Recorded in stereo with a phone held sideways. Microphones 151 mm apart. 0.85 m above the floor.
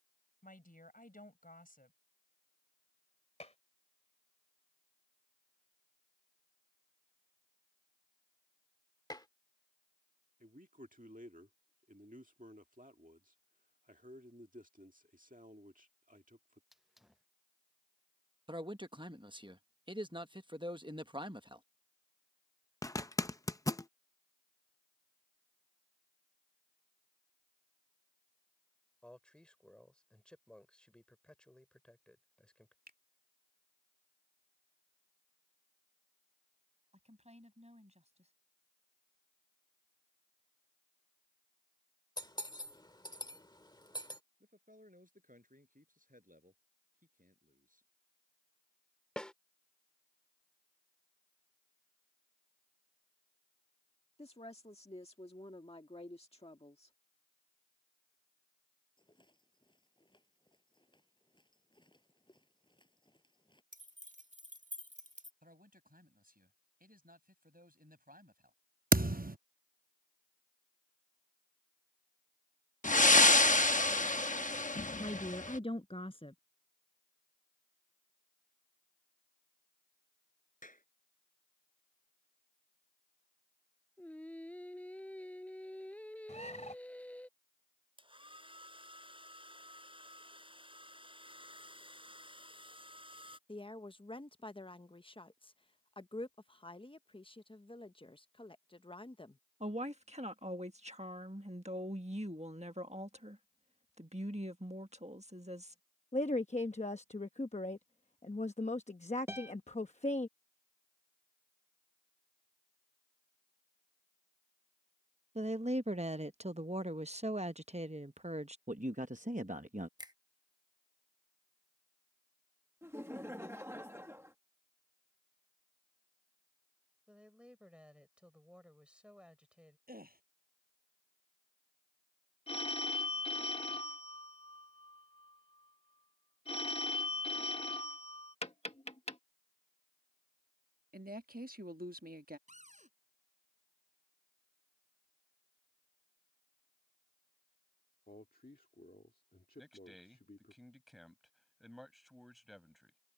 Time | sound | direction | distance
0.4 | a woman speaking | 65° left (ahead or behind) | ?
3.4 | dishes clattering | 45° left (ahead or behind) | ?
9.1 | dishes clattering | 25° left (ahead or behind) | ?
10.4 | a man speaking | 60° right (ahead or behind) | ?
16.7 | a hiss | centre (ahead or behind) | ?
18.5 | a man speaking | 30° right (ahead or behind) | ?
22.8 | a zipper | 20° left (ahead or behind) | ?
29.0 | a man speaking | 5° left (ahead or behind) | ?
32.9 | a finger snap | 75° right (ahead or behind) | ?
36.9 | a woman speaking | 45° right (ahead or behind) | ?
42.2 | cutlery clinking | 30° left (ahead or behind) | ?
44.4 | a man speaking | 65° right (ahead or behind) | ?
49.2 | a snare drum | 5° left (ahead or behind) | ?
54.2 | a woman speaking | 40° left (ahead or behind) | ?
59.0 | a rattle | 30° left (ahead or behind) | ?
63.7 | keys jangling | 50° right (ahead or behind) | ?
65.4 | a man speaking | 70° right (ahead or behind) | ?
68.9 | a thud | 70° right (ahead or behind) | ?
72.8 | breathing | 60° left (ahead or behind) | ?
75.0 | a woman speaking | 35° left (ahead or behind) | ?
80.6 | a clap | 60° left (ahead or behind) | ?
84.0 | singing | 10° left (ahead or behind) | ?
86.3 | a bird | 50° left (ahead or behind) | ?
88.0 | a hair dryer | 35° right (ahead or behind) | ?
93.5 | a woman speaking | 35° left (ahead or behind) | ?
99.6 | a woman speaking | 45° right (ahead or behind) | ?
106.1 | a woman speaking | 50° left (ahead or behind) | ?
109.3 | a guitar | 15° right (ahead or behind) | ?
115.3 | a woman speaking | 45° right (ahead or behind) | ?
118.7 | a man speaking | 55° right (ahead or behind) | ?
120.0 | a finger snap | 25° right (ahead or behind) | ?
122.8 | laughter | 15° right (ahead or behind) | ?
127.1 | a woman speaking | 5° right (ahead or behind) | ?
129.9 | a gasp | 80° right | ?
132.5 | a phone ringing | 40° left (ahead or behind) | ?
138.4 | tapping | 45° left (ahead or behind) | ?
140.9 | a woman speaking | 75° right (ahead or behind) | ?
142.5 | a cupboard door | 55° right (ahead or behind) | ?
148.1 | a man speaking | 75° left (ahead or behind) | ?
149.6 | a man speaking | centre (ahead or behind) | ?